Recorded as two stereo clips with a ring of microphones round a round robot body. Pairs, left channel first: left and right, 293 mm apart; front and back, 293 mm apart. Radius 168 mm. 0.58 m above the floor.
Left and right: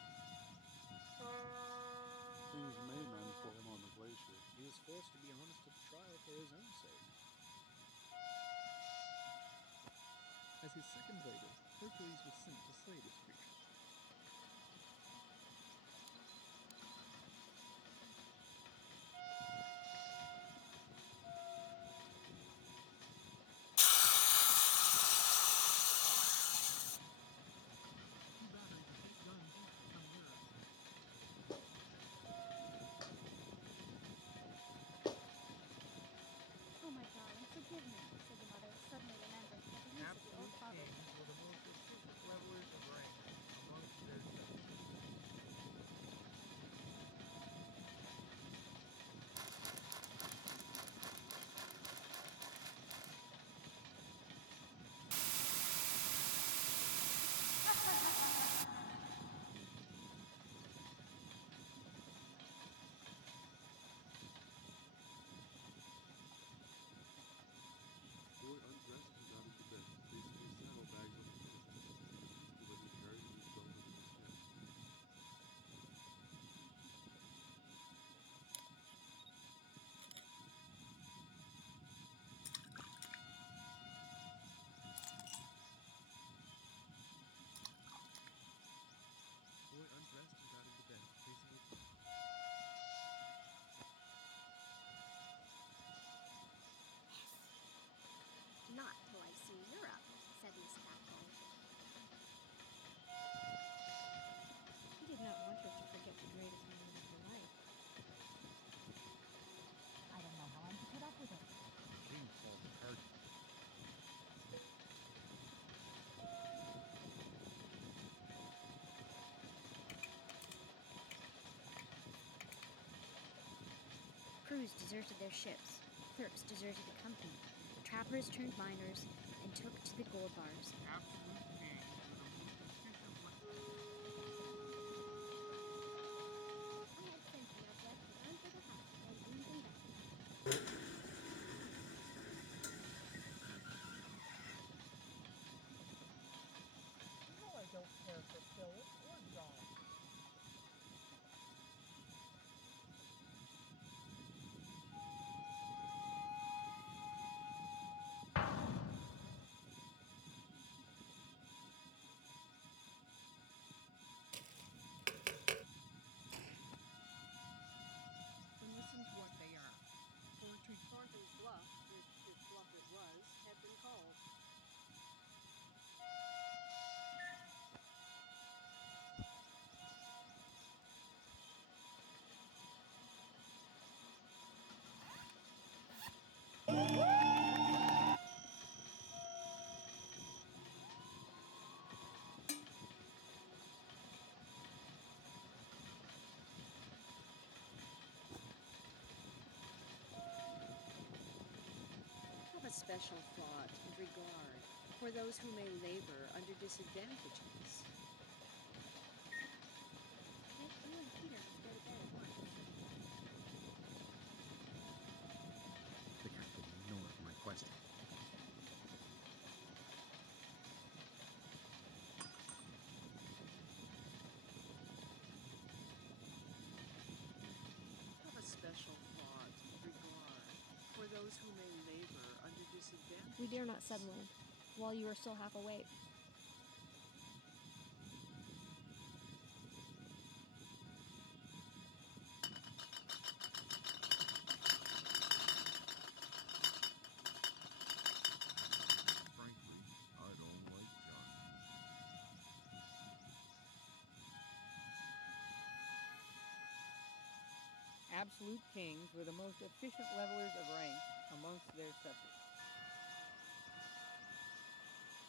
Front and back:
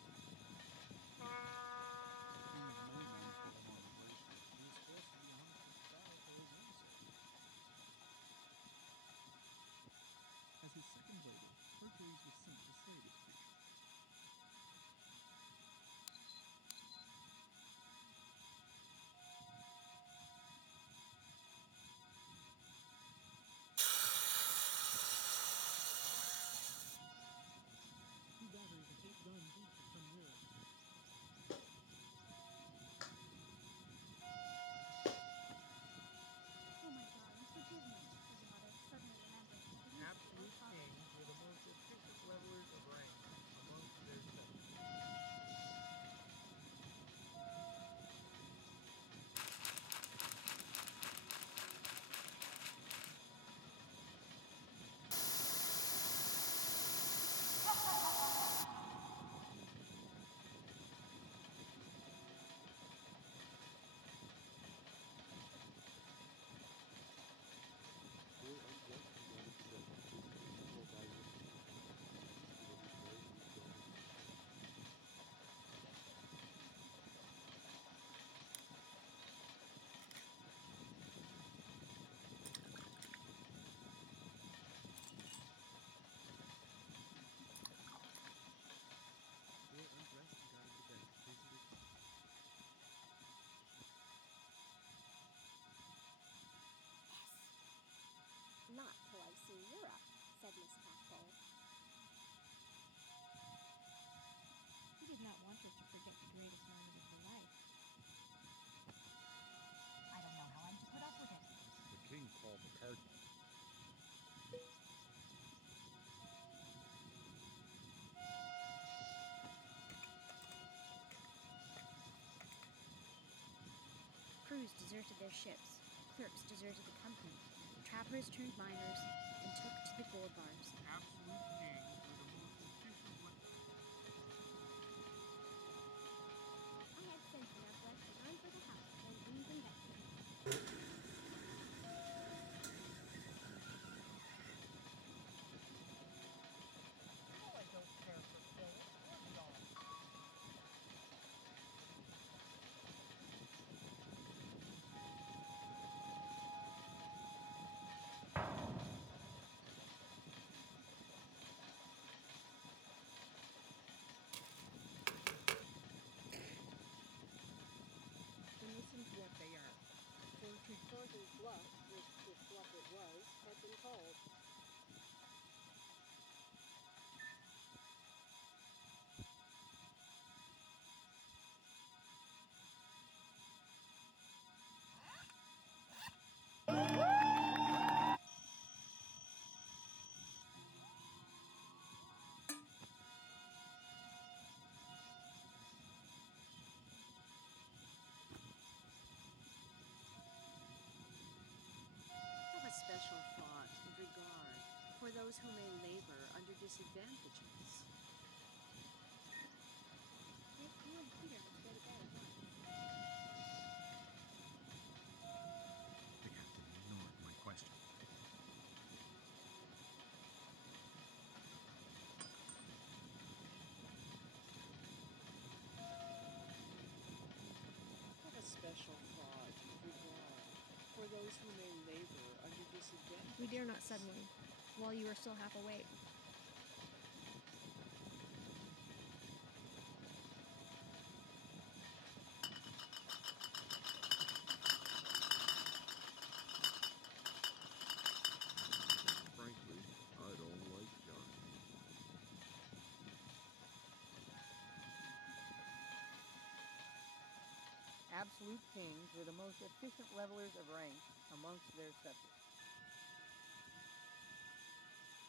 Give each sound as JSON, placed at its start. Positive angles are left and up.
{"t": 1.2, "sound": "a trumpet", "azimuth_deg": -15}
{"t": 2.5, "sound": "a man speaking", "azimuth_deg": 175}
{"t": 4.6, "sound": "a man speaking", "azimuth_deg": 180}
{"t": 10.6, "sound": "a man speaking", "azimuth_deg": 145}
{"t": 16.1, "sound": "a squeak", "azimuth_deg": -20}
{"t": 23.8, "sound": "a hiss", "azimuth_deg": 120}
{"t": 28.4, "sound": "a man speaking", "azimuth_deg": 110}
{"t": 31.5, "sound": "a clap", "azimuth_deg": 20}
{"t": 36.8, "sound": "a woman speaking", "azimuth_deg": 180}
{"t": 40.0, "sound": "a man speaking", "azimuth_deg": 50}
{"t": 49.4, "sound": "a rattle", "azimuth_deg": -15}
{"t": 55.1, "sound": "a hiss", "azimuth_deg": -75}
{"t": 57.6, "sound": "laughter", "azimuth_deg": 145}
{"t": 68.4, "sound": "a man speaking", "azimuth_deg": 110}
{"t": 78.5, "sound": "a camera shutter", "azimuth_deg": -160}
{"t": 82.5, "sound": "a splash", "azimuth_deg": 125}
{"t": 85.0, "sound": "a clink", "azimuth_deg": 75}
{"t": 87.5, "sound": "a splash", "azimuth_deg": -95}
{"t": 89.7, "sound": "a man speaking", "azimuth_deg": 120}
{"t": 91.7, "sound": "a pop", "azimuth_deg": -160}
{"t": 97.1, "sound": "whispering", "azimuth_deg": -100}
{"t": 98.7, "sound": "a woman speaking", "azimuth_deg": 115}
{"t": 105.0, "sound": "a woman speaking", "azimuth_deg": 135}
{"t": 110.1, "sound": "a woman speaking", "azimuth_deg": -10}
{"t": 111.9, "sound": "a man speaking", "azimuth_deg": -125}
{"t": 114.5, "sound": "a cowbell", "azimuth_deg": -90}
{"t": 119.9, "sound": "a pop", "azimuth_deg": 80}
{"t": 124.5, "sound": "a woman speaking", "azimuth_deg": 135}
{"t": 130.8, "sound": "a man speaking", "azimuth_deg": -135}
{"t": 133.4, "sound": "a flute", "azimuth_deg": -175}
{"t": 137.0, "sound": "a woman speaking", "azimuth_deg": -40}
{"t": 140.5, "sound": "a drill", "azimuth_deg": 135}
{"t": 147.3, "sound": "a woman speaking", "azimuth_deg": 10}
{"t": 149.8, "sound": "a piano", "azimuth_deg": -25}
{"t": 154.9, "sound": "a flute", "azimuth_deg": 100}
{"t": 158.3, "sound": "an explosion", "azimuth_deg": 100}
{"t": 164.3, "sound": "tapping", "azimuth_deg": -155}
{"t": 166.3, "sound": "a gunshot", "azimuth_deg": -120}
{"t": 168.6, "sound": "a woman speaking", "azimuth_deg": -120}
{"t": 170.9, "sound": "a woman speaking", "azimuth_deg": -70}
{"t": 177.1, "sound": "a microwave", "azimuth_deg": 180}
{"t": 179.2, "sound": "tearing paper", "azimuth_deg": 85}
{"t": 184.9, "sound": "a zipper", "azimuth_deg": -90}
{"t": 186.7, "sound": "a clap", "azimuth_deg": -100}
{"t": 188.3, "sound": "a phone ringing", "azimuth_deg": -60}
{"t": 190.5, "sound": "a clap", "azimuth_deg": 130}
{"t": 192.5, "sound": "dishes clattering", "azimuth_deg": 70}
{"t": 198.3, "sound": "a bird", "azimuth_deg": -165}
{"t": 202.5, "sound": "a woman speaking", "azimuth_deg": 145}
{"t": 209.2, "sound": "a microwave", "azimuth_deg": 115}
{"t": 210.6, "sound": "a woman speaking", "azimuth_deg": 130}
{"t": 216.2, "sound": "a man speaking", "azimuth_deg": -165}
{"t": 222.2, "sound": "breaking glass", "azimuth_deg": -130}
{"t": 228.2, "sound": "a woman speaking", "azimuth_deg": -120}
{"t": 233.4, "sound": "a woman speaking", "azimuth_deg": 30}
{"t": 242.4, "sound": "a rattle", "azimuth_deg": 40}
{"t": 249.4, "sound": "a man speaking", "azimuth_deg": -85}
{"t": 254.3, "sound": "a flute", "azimuth_deg": 125}
{"t": 258.1, "sound": "a man speaking", "azimuth_deg": 120}
{"t": 262.6, "sound": "a violin", "azimuth_deg": 110}